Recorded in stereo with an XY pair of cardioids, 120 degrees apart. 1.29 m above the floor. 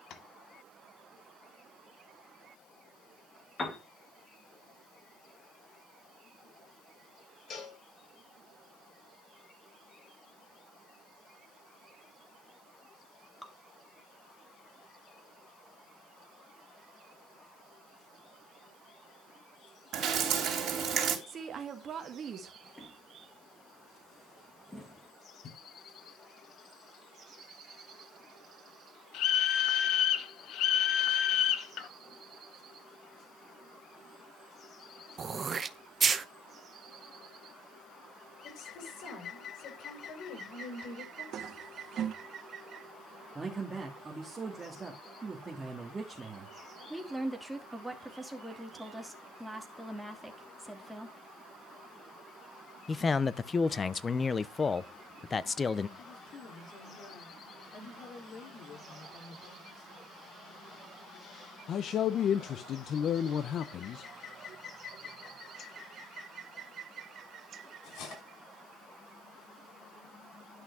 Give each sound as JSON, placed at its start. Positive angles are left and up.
{"t": 0.1, "sound": "tapping", "azimuth_deg": 65, "distance_m": 1.7}
{"t": 3.6, "sound": "a piano", "azimuth_deg": 30, "distance_m": 2.5}
{"t": 7.5, "sound": "a cowbell", "azimuth_deg": 45, "distance_m": 9.0}
{"t": 13.4, "sound": "dripping", "azimuth_deg": 5, "distance_m": 2.5}
{"t": 19.9, "sound": "dripping", "azimuth_deg": -55, "distance_m": 3.5}
{"t": 21.3, "sound": "a woman speaking", "azimuth_deg": -45, "distance_m": 1.7}
{"t": 22.6, "sound": "footsteps", "azimuth_deg": 10, "distance_m": 4.0}
{"t": 25.4, "sound": "a thud", "azimuth_deg": 45, "distance_m": 6.5}
{"t": 29.1, "sound": "a scream", "azimuth_deg": 70, "distance_m": 2.0}
{"t": 35.2, "sound": "throat clearing", "azimuth_deg": -35, "distance_m": 0.8}
{"t": 38.4, "sound": "a woman speaking", "azimuth_deg": 70, "distance_m": 6.0}
{"t": 41.3, "sound": "a toilet flushing", "azimuth_deg": -55, "distance_m": 2.5}
{"t": 43.4, "sound": "a man speaking", "azimuth_deg": -20, "distance_m": 2.5}
{"t": 46.9, "sound": "a woman speaking", "azimuth_deg": -5, "distance_m": 2.5}
{"t": 52.9, "sound": "a man speaking", "azimuth_deg": 30, "distance_m": 0.7}
{"t": 56.0, "sound": "a woman speaking", "azimuth_deg": 50, "distance_m": 4.5}
{"t": 61.7, "sound": "a man speaking", "azimuth_deg": 55, "distance_m": 0.7}
{"t": 67.8, "sound": "cutlery clinking", "azimuth_deg": 70, "distance_m": 6.0}